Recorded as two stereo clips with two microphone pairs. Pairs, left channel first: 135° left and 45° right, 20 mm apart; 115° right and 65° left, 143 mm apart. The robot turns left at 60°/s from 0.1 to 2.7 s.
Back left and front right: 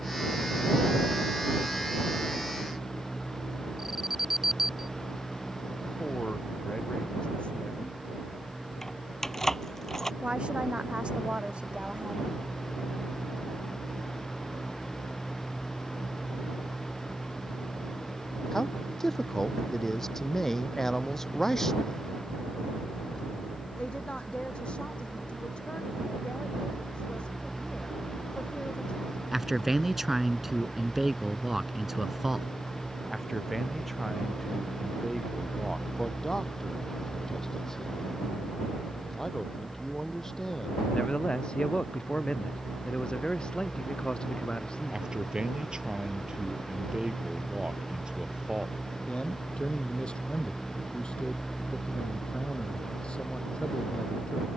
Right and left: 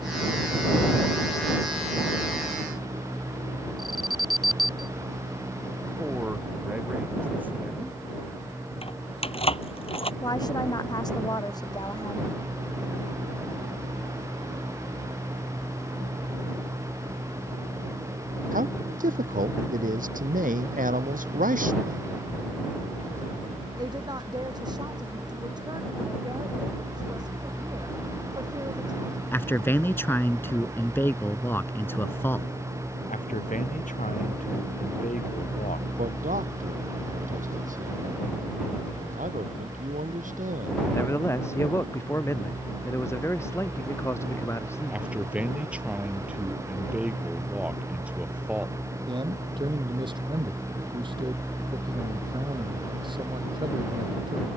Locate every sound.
3.8 s an alarm: 25° right
5.8 s a man speaking: 145° left
8.8 s keys jangling: 155° right
10.2 s a woman speaking: 55° right
18.5 s a man speaking: 70° left
23.8 s a woman speaking: 125° left
29.3 s a man speaking: 80° right
33.1 s a man speaking: 135° right
36.0 s a man speaking: 75° left
40.9 s a man speaking: 175° left
44.9 s a man speaking: 15° right
49.1 s a man speaking: 120° left